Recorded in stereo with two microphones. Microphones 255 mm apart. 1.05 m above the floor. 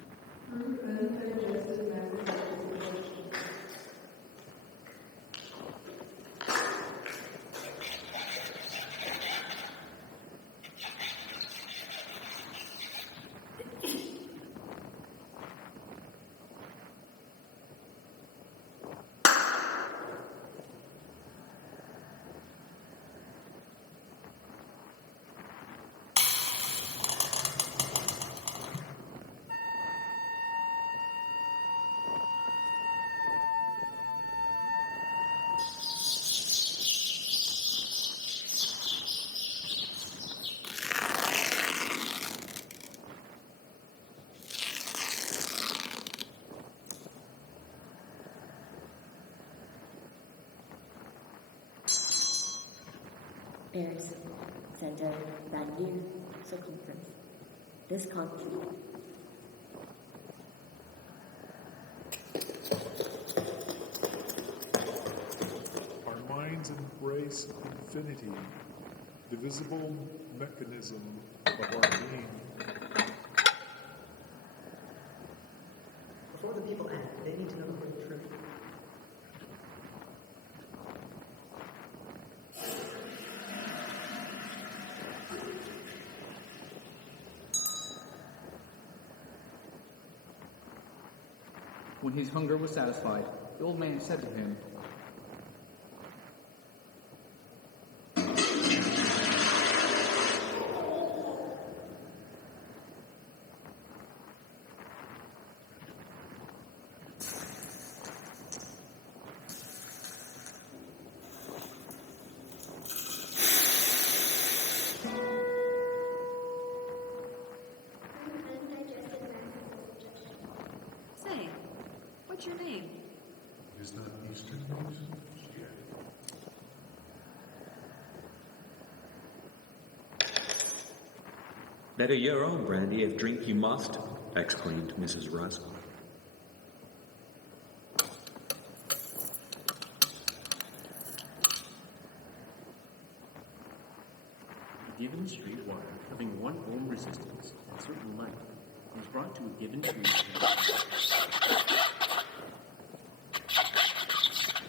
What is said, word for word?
Bears Center Randir circumference. This concrete. Our minds embrace infinity, the visible mechanism of our being. Before the people act, they need to know the whole truth. When his hunger was satisfied, the old man said to him, What's your name? It is not Eastern news yet. Better your own brandy if drink you must, exclaimed Missus Rusk. A given street wire having one ohm resistance and certain light is brought to a given street.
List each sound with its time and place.
0.5 s a woman speaking: 85° right, 7.5 m
2.3 s footsteps: 50° right (ahead or behind), 8.5 m; by 7.9 s 80° right, 7 m
7.6 s a squeak: 30° left (ahead or behind), 3 m
13.6 s a sneeze: 5° left (ahead or behind), 3.5 m
19.2 s a clap: 70° left (ahead or behind), 1.7 m
26.2 s frying: 25° right (ahead or behind), 2.5 m
29.5 s a flute: 65° left (ahead or behind), 1.4 m
35.6 s a bird: 55° right (ahead or behind), 9 m
40.6 s tearing paper: centre (ahead or behind), 0.6 m
46.9 s scissors: 10° right (ahead or behind), 1.9 m
51.9 s a bell: 80° left, 3 m
53.7 s a woman speaking: 45° right (ahead or behind), 1.8 m
58.4 s a whoosh: 35° right (ahead or behind), 6.5 m
62.1 s running footsteps: 35° right (ahead or behind), 1.4 m; by 65.9 s 65° right (ahead or behind), 3 m
66.1 s a man speaking: 35° left (ahead or behind), 1.3 m
71.5 s dishes clattering: 50° left (ahead or behind), 0.5 m
76.3 s a man speaking: 60° right (ahead or behind), 4 m
82.5 s a toilet flushing: 35° left (ahead or behind), 8.5 m
87.5 s a bell: 30° right (ahead or behind), 2 m
92.0 s a man speaking: 85° left, 1.0 m
98.2 s a toilet flushing: 60° left (ahead or behind), 2.5 m
100.5 s a child speaking: 55° right (ahead or behind), 7 m
107.2 s frying: 65° left (ahead or behind), 8 m
110.7 s chewing: 25° right (ahead or behind), 2.5 m
113.4 s frying: 45° right (ahead or behind), 1.8 m
115.0 s a guitar: 40° left (ahead or behind), 7 m
118.1 s a woman speaking: 50° right (ahead or behind), 5 m
121.2 s a woman speaking: 70° right (ahead or behind), 1.8 m
123.7 s a man speaking: 80° left, 5 m
126.2 s scissors: 45° left (ahead or behind), 1.7 m
130.2 s a dropped coin: 50° right (ahead or behind), 2 m
132.0 s a man speaking: 60° right (ahead or behind), 1.4 m
138.0 s keys jangling: 75° right (ahead or behind), 0.7 m
144.9 s a man speaking: 70° right (ahead or behind), 1.8 m
149.8 s a squeak: 20° left (ahead or behind), 0.7 m